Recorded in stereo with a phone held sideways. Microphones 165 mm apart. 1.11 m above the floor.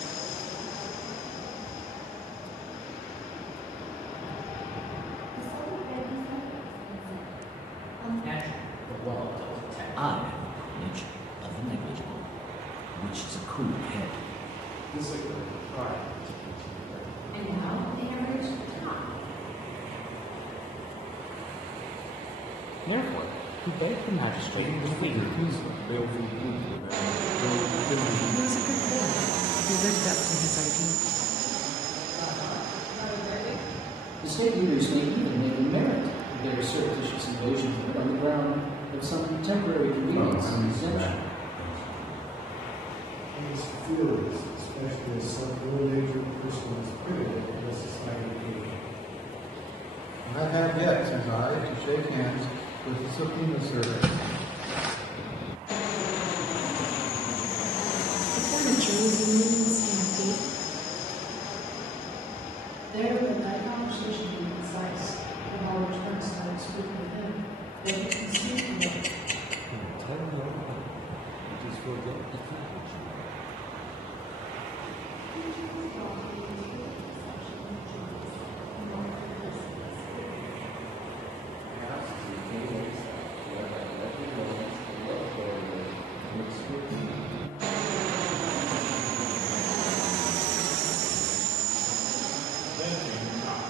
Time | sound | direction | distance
5.3 | a woman speaking | 40° right (ahead or behind) | 3.5 m
8.2 | a man speaking | centre (ahead or behind) | 1.6 m
10.0 | a man speaking | 5° right (ahead or behind) | 0.7 m
14.9 | a man speaking | centre (ahead or behind) | 2.0 m
17.3 | a woman speaking | 25° left (ahead or behind) | 3.5 m
22.9 | a man speaking | 35° left (ahead or behind) | 0.5 m
24.6 | a man speaking | 30° left (ahead or behind) | 0.8 m
28.3 | a woman speaking | 5° left (ahead or behind) | 0.6 m
32.2 | a woman speaking | 45° right (ahead or behind) | 1.5 m
34.2 | a man speaking | 35° right (ahead or behind) | 1.6 m
40.1 | a man speaking | 65° left (ahead or behind) | 1.0 m
43.4 | a man speaking | 65° right (ahead or behind) | 3 m
50.3 | a man speaking | 30° left (ahead or behind) | 1.1 m
53.8 | a splash | 10° right (ahead or behind) | 0.6 m
58.4 | a woman speaking | 55° right (ahead or behind) | 1.1 m
62.9 | a woman speaking | 65° right (ahead or behind) | 3 m
67.9 | ticking | 55° left (ahead or behind) | 0.6 m
69.7 | a man speaking | 35° right (ahead or behind) | 0.6 m
75.2 | a woman speaking | 55° right (ahead or behind) | 3.5 m
81.7 | a man speaking | 75° right (ahead or behind) | 2 m
86.9 | a guitar | 70° right (ahead or behind) | 3.5 m
92.7 | a man speaking | 80° right | 4 m